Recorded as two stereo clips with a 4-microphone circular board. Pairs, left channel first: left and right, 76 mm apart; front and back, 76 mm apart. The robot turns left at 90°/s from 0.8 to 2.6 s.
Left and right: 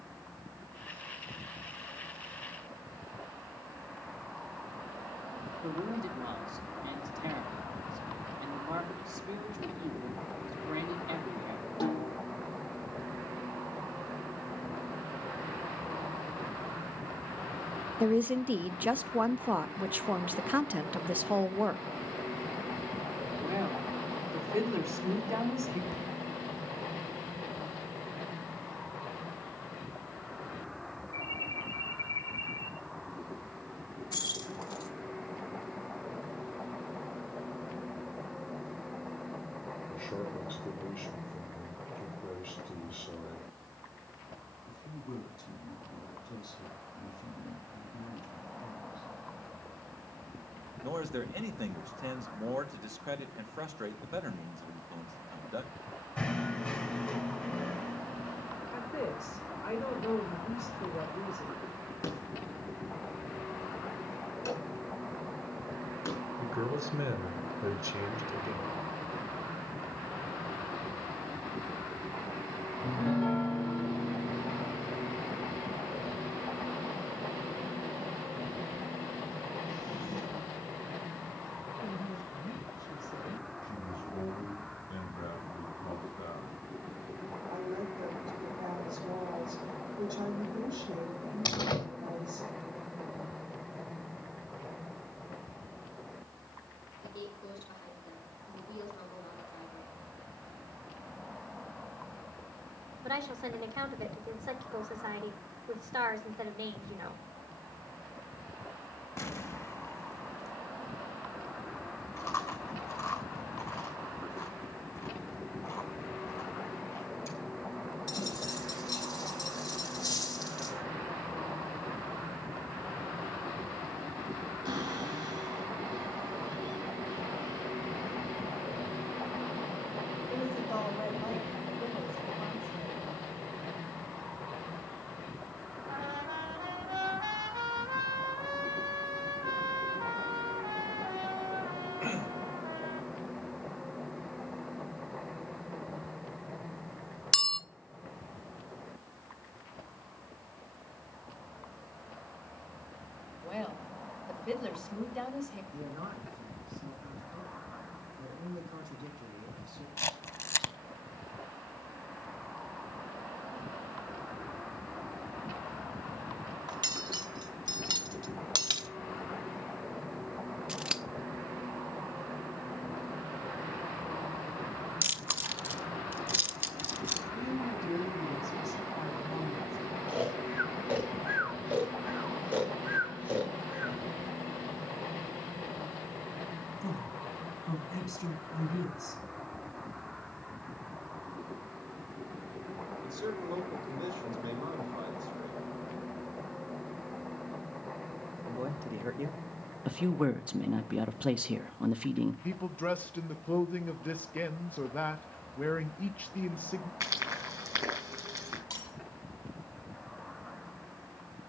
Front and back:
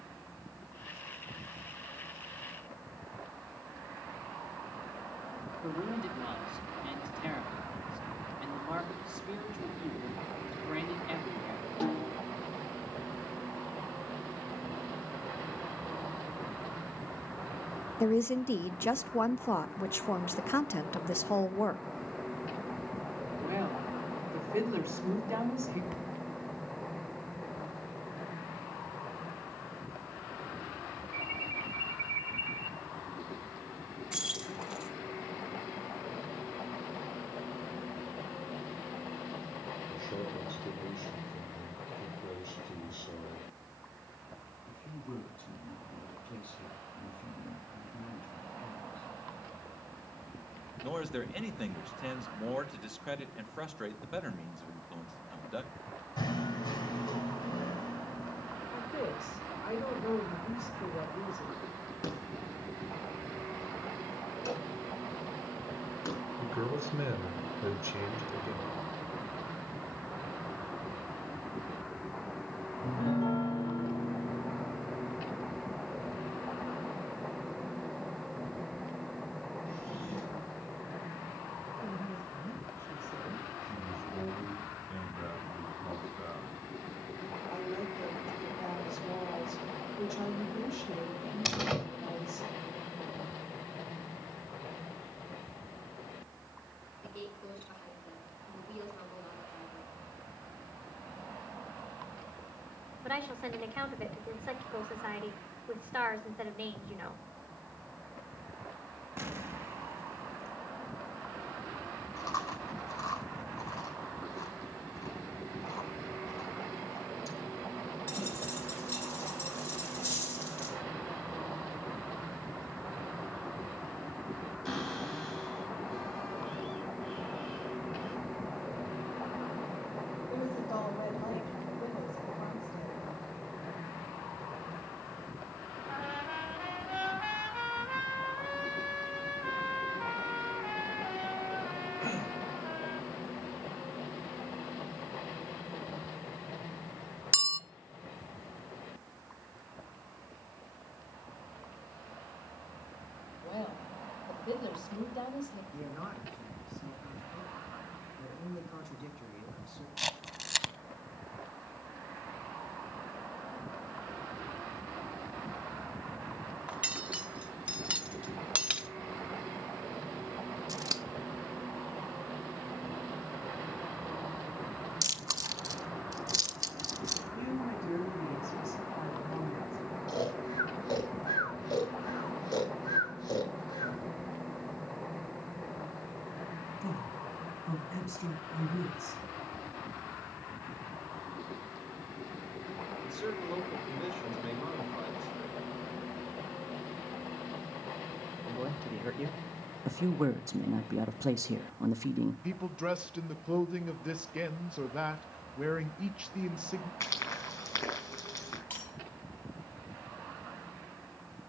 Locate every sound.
5.6 s a man speaking: 105° right, 2.0 m
11.8 s a snare drum: 75° left, 9 m
18.0 s a woman speaking: 35° right, 0.6 m
23.4 s a woman speaking: 130° right, 2.5 m
25.9 s a thud: 100° left, 1.9 m
31.1 s an alarm: 75° left, 9 m
34.1 s keys jangling: 100° left, 1.2 m
39.9 s a man speaking: 25° left, 2.5 m
44.7 s a man speaking: 70° left, 6.5 m
50.8 s a man speaking: 100° right, 1.4 m
56.2 s knocking: 15° left, 3.5 m
58.7 s a woman speaking: 45° left, 2.5 m
62.0 s a rattle: 45° left, 6.5 m
66.4 s a man speaking: 130° right, 2.5 m
72.8 s a piano: 20° left, 2 m
79.7 s a drawer: 70° left, 9 m
81.8 s a woman speaking: 60° left, 8.5 m
83.6 s a man speaking: 95° left, 4 m
87.5 s a woman speaking: 95° right, 6 m
91.5 s a door slam: 90° left, 3 m
97.0 s a woman speaking: 70° left, 9 m
103.0 s a woman speaking: 115° right, 2.5 m
109.2 s an explosion: 130° left, 0.9 m
112.2 s chewing: 40° left, 4 m
118.1 s a dropped coin: 60° left, 9 m
124.7 s a cupboard door: 85° right, 6 m
130.3 s a woman speaking: 35° left, 4 m
135.9 s a trumpet: 105° right, 5 m
142.0 s throat clearing: 40° right, 3 m
147.3 s a bell: 160° left, 0.6 m
153.4 s a woman speaking: 10° left, 3 m
155.7 s a man speaking: 85° right, 6.5 m
160.0 s a camera shutter: 85° left, 0.7 m
166.7 s cutlery clinking: 110° right, 0.9 m
170.7 s scissors: 165° right, 0.7 m
175.0 s chewing: 150° right, 1.0 m
177.3 s a woman speaking: 55° left, 6 m
180.1 s snoring: 25° right, 3.5 m
186.8 s a man speaking: 55° left, 6.5 m
193.0 s a man speaking: 100° right, 3.5 m
198.4 s a man speaking: 120° right, 1.0 m
199.8 s a man speaking: 160° right, 0.7 m
202.4 s a man speaking: 120° left, 0.9 m
207.0 s frying: 50° right, 4 m
208.7 s breaking glass: 65° left, 9 m